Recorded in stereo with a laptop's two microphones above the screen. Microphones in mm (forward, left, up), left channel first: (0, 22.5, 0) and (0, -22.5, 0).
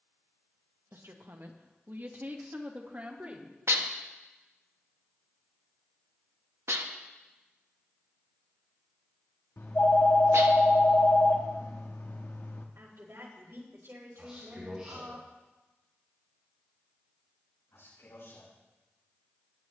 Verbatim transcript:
Mister Clement, will you take some of the cranberry? After that, you beat the cherry tree lemon off. Asquerosa.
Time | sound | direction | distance
0.9 | a woman speaking | 65° right (ahead or behind) | 1.3 m
3.7 | dishes clattering | 70° right (ahead or behind) | 1.0 m
9.6 | a phone ringing | 70° left (ahead or behind) | 1.3 m
12.8 | a woman speaking | 75° right (ahead or behind) | 4 m
14.2 | a man speaking | 35° right (ahead or behind) | 3 m
17.7 | a man speaking | 85° left | 6 m